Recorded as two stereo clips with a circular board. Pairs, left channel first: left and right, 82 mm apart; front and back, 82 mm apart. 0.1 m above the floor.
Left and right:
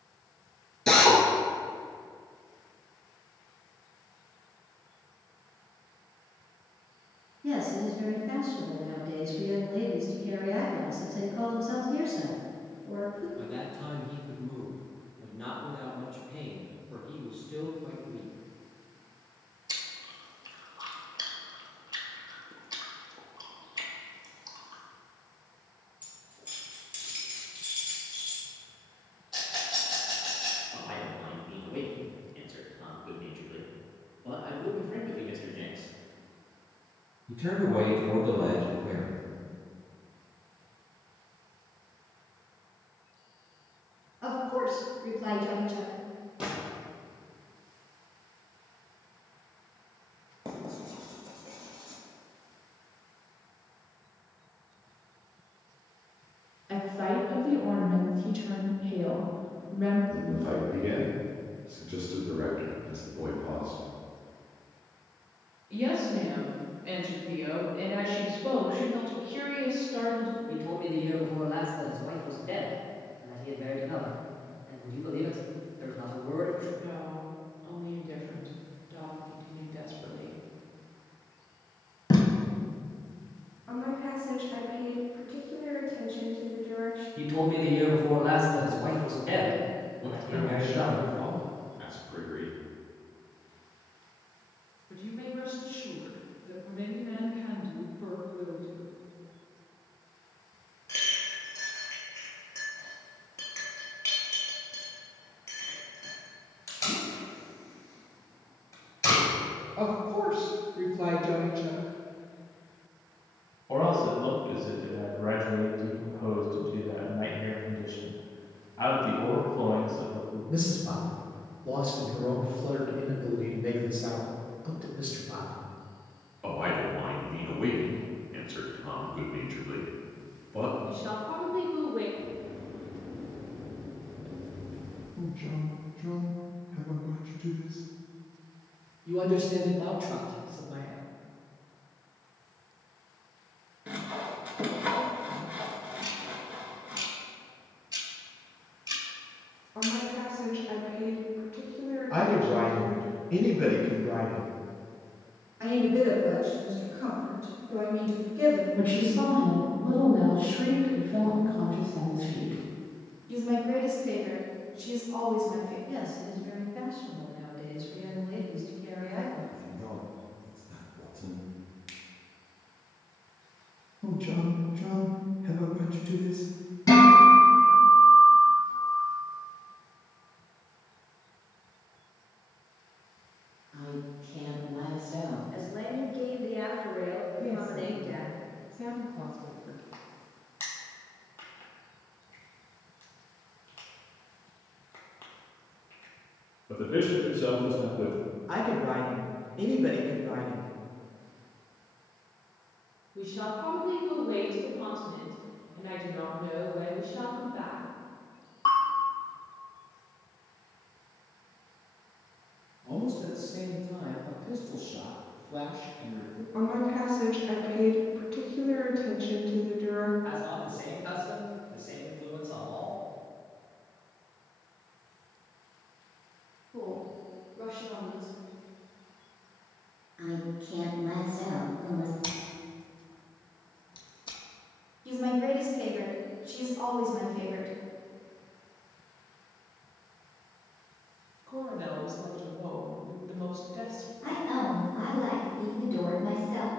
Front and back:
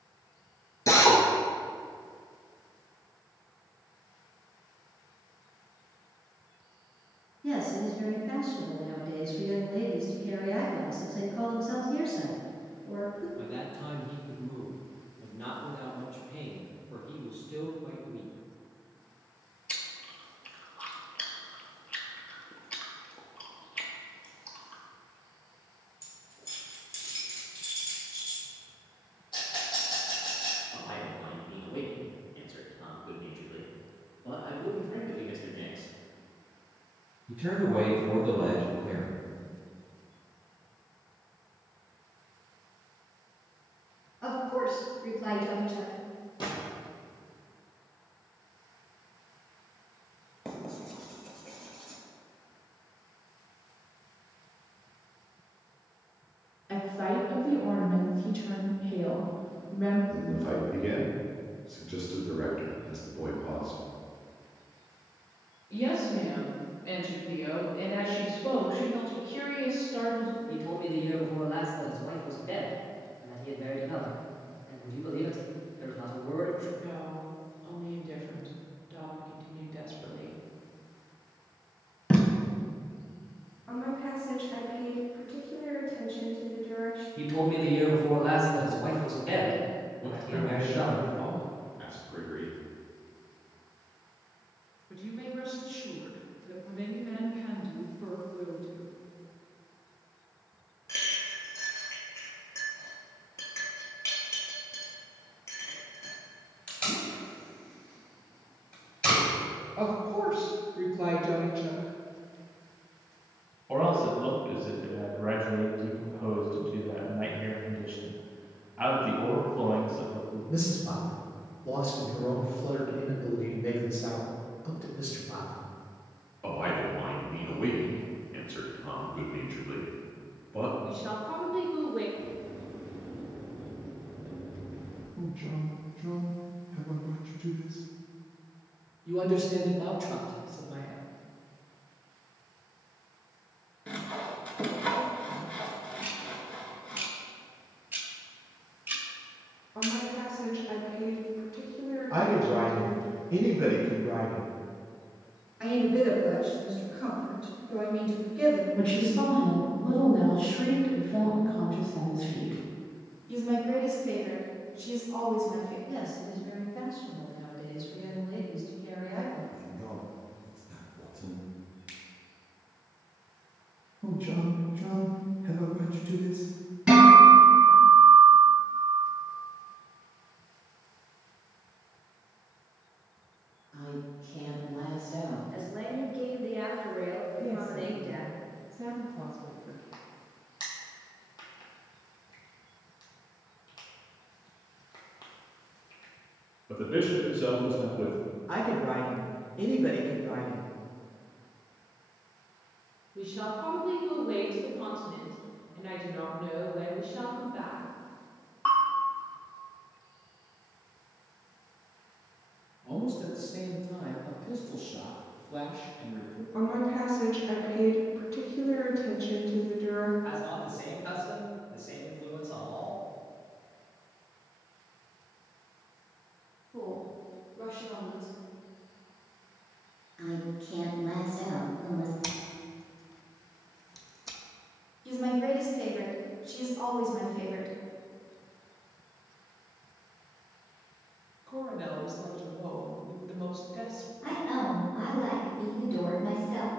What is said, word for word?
Yes, it is very fashionable nowadays for young ladies to carry eyeglasses and call themselves nearsighted. Or could By that time he could move, but not without much pain, for he was still quite weak. "Oh, I don't mind being awakened," answered Tom good-naturedly. "But I will be frank with you, Mister Jenks." He turned away toward the ledge, preparing. Of course, replied Johnny Chuck. At sight of the ornaments, he turned pale. Remember, "Then the fight begin?" suggested the rector as the boy paused. "Yes, ma'am," answered Theo, and as she spoke she felt a curious, startled "You told me the year before last that his wife was dead, and that he had married another. And would you believe it? There was not a word of truth." "No, only indifferent," Dobbin continued desperately. On my passage, I paid particular attention to the direction. "He told me the year before last that his wife was dead, and that he had married another." "What colonel shall we call him?" asked Gregory. "But you may rest assured that what any man can do, Bert will do." Of course, replied Johnny Chuck. Or else it looked as if it had gradually decomposed into that nightmare condition. Out of the overflowings of a Missus Poppet, lost in her own fluttered inability to make this out, looked at Mister Poppet. "Oh, I don't mind being awakened," answered Tom good-naturedly. "But we shall probably go away." "Oh, John, John, have I brought you to this?" "You understand it now, Trot," said my aunt. On my passage, I paid particular attention. I could ride him. The... Anybody could ride him. I ain't a bit obliged to Mister Comfort, though I mean to forgive him. When she saw him, little Nell shrieked and fell unconscious at his feet. He's my greatest favorite. She is always my favorite. Yes, it is very fashionable nowadays for young ladies to carry eyeglasses. Senor, it's that Watson. "Oh, John, John, have I brought you to this?" I can't last out. As Lanyard gained the after rail of the yes, promenade Santa. deck. Santa Claus will forgive. But the bishop himself was not with them. I could ride him. Anybody could ride him. We shall probably go away to the continent, and I do not know when we shall come back. Almost at the same time, a pistol shot flashed and report. On my passage, I paid particular attention to the direct. Has not the same custom the same influence on all? Cool. Rush it on, Lizard. I can't last out unless... He's my greatest favorite. She is always my favorite. Coronel was left alone with the most desperate. I own I like being adored myself.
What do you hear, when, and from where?
0.9 s a drill: 10° left, 0.7 m
7.4 s a woman speaking: 70° right, 1.9 m
13.4 s a man speaking: 20° left, 1.7 m
19.7 s chewing: 70° right, 0.6 m
26.0 s keys jangling: 25° right, 1.5 m
29.3 s a rattle: straight ahead, 1.8 m
30.7 s a man speaking: 5° right, 1.9 m
37.3 s a man speaking: 130° right, 1.7 m
44.2 s a woman speaking: 65° right, 1.9 m
46.4 s a gunshot: 15° right, 1.6 m
50.5 s writing: 80° right, 1.1 m
56.7 s a woman speaking: 40° right, 1.6 m
60.1 s a man speaking: 80° right, 1.2 m
65.7 s a woman speaking: 30° right, 1.8 m
70.5 s a man speaking: 35° left, 1.5 m
76.8 s a woman speaking: 60° left, 1.6 m
82.1 s tape being pulled: 75° left, 0.6 m
83.7 s a woman speaking: 45° left, 1.7 m
87.2 s a man speaking: 80° right, 1.8 m
90.0 s a man speaking: 25° left, 1.5 m
94.9 s a woman speaking: 80° left, 1.2 m
100.9 s a clink: 45° left, 1.1 m
106.7 s tape being pulled: 70° left, 1.9 m
109.8 s a woman speaking: 135° right, 1.5 m
113.7 s a man speaking: 100° left, 1.8 m
120.5 s a man speaking: 35° right, 1.4 m
126.4 s a man speaking: 5° right, 1.4 m
130.8 s a woman speaking: 105° right, 1.1 m
132.2 s a sliding door: 175° right, 1.0 m
135.2 s a man speaking: 125° left, 1.2 m
139.1 s a man speaking: 105° right, 1.1 m
143.9 s sawing: 50° right, 0.5 m
146.0 s ticking: 120° right, 0.6 m
149.8 s a woman speaking: 30° left, 2.0 m
152.1 s a man speaking: 165° left, 1.2 m
155.6 s a woman speaking: 110° right, 1.3 m
158.8 s a woman speaking: 60° left, 1.4 m
163.3 s a woman speaking: 160° right, 1.8 m
165.9 s a woman speaking: 15° left, 1.9 m
169.5 s a man speaking: 105° right, 1.5 m
171.9 s a finger snap: 170° right, 0.9 m
174.0 s a man speaking: 155° left, 1.1 m
176.9 s a guitar: 105° left, 1.9 m
183.7 s a woman speaking: 10° right, 1.9 m
185.5 s a woman speaking: 140° left, 1.1 m
187.4 s a woman speaking: 160° left, 1.3 m
189.9 s a crack: 30° left, 0.9 m
196.7 s a man speaking: 120° left, 1.6 m
198.5 s a man speaking: 30° right, 1.1 m
203.2 s a woman speaking: 110° left, 1.8 m
208.7 s a bell: 70° left, 0.8 m
212.8 s a man speaking: 80° left, 1.7 m
216.5 s a woman speaking: 10° left, 1.8 m
220.2 s a man speaking: 40° left, 1.8 m
226.7 s a woman speaking: 5° right, 1.9 m
230.2 s a woman speaking: 60° right, 1.1 m
232.2 s scissors: 90° left, 0.7 m
235.1 s a woman speaking: 80° right, 1.7 m
241.5 s a woman speaking: 95° right, 1.3 m
244.2 s a woman speaking: 55° left, 1.8 m